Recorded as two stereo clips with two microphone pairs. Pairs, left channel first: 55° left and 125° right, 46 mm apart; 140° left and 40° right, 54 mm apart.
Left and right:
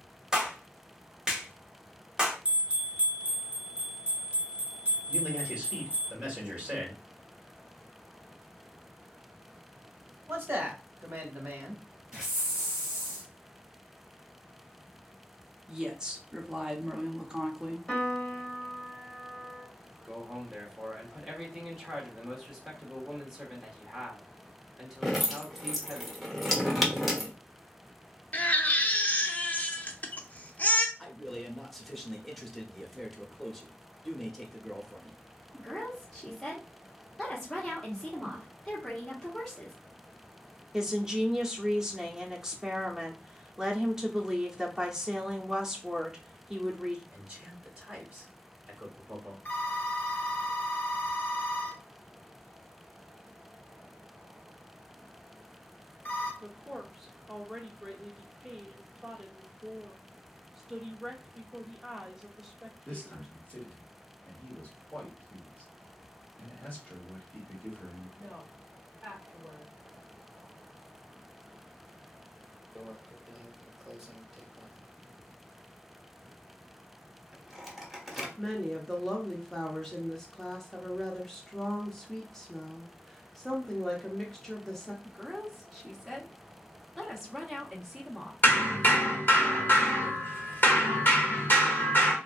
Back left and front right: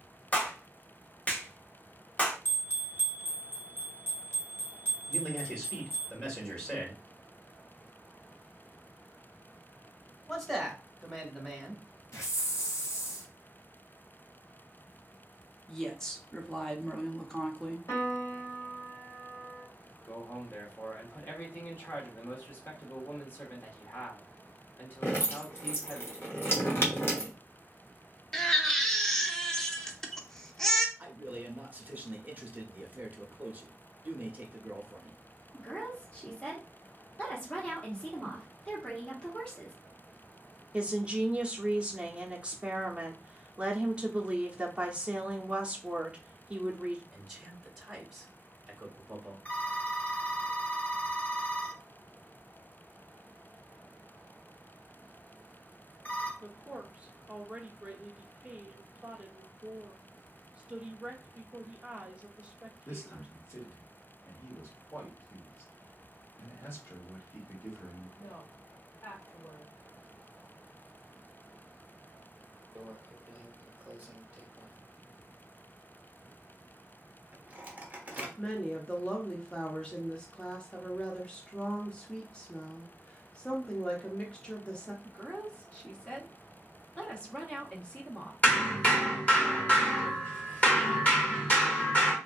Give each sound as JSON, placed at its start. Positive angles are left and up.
{"t": 0.3, "sound": "a clap", "azimuth_deg": 175, "distance_m": 0.9}
{"t": 2.5, "sound": "a bell", "azimuth_deg": 180, "distance_m": 1.4}
{"t": 5.1, "sound": "a man speaking", "azimuth_deg": -170, "distance_m": 1.7}
{"t": 10.3, "sound": "a man speaking", "azimuth_deg": -150, "distance_m": 1.2}
{"t": 12.1, "sound": "a hiss", "azimuth_deg": 155, "distance_m": 1.5}
{"t": 15.7, "sound": "a woman speaking", "azimuth_deg": -160, "distance_m": 0.7}
{"t": 17.9, "sound": "a piano", "azimuth_deg": 140, "distance_m": 1.4}
{"t": 20.1, "sound": "a man speaking", "azimuth_deg": 160, "distance_m": 1.0}
{"t": 25.0, "sound": "dripping", "azimuth_deg": 150, "distance_m": 1.1}
{"t": 28.3, "sound": "a baby crying", "azimuth_deg": 65, "distance_m": 0.5}
{"t": 31.0, "sound": "a man speaking", "azimuth_deg": -35, "distance_m": 0.7}
{"t": 35.5, "sound": "a woman speaking", "azimuth_deg": 125, "distance_m": 1.2}
{"t": 40.7, "sound": "a woman speaking", "azimuth_deg": -75, "distance_m": 0.8}
{"t": 47.1, "sound": "a man speaking", "azimuth_deg": -120, "distance_m": 1.5}
{"t": 49.5, "sound": "a phone ringing", "azimuth_deg": 90, "distance_m": 1.0}
{"t": 56.4, "sound": "a woman speaking", "azimuth_deg": -55, "distance_m": 0.8}
{"t": 62.9, "sound": "a man speaking", "azimuth_deg": 125, "distance_m": 1.2}
{"t": 68.2, "sound": "a woman speaking", "azimuth_deg": 165, "distance_m": 2.5}
{"t": 72.8, "sound": "a microwave", "azimuth_deg": -50, "distance_m": 1.0}
{"t": 78.4, "sound": "a woman speaking", "azimuth_deg": 125, "distance_m": 0.7}
{"t": 85.0, "sound": "a woman speaking", "azimuth_deg": 160, "distance_m": 1.0}
{"t": 88.4, "sound": "hammering", "azimuth_deg": 85, "distance_m": 1.2}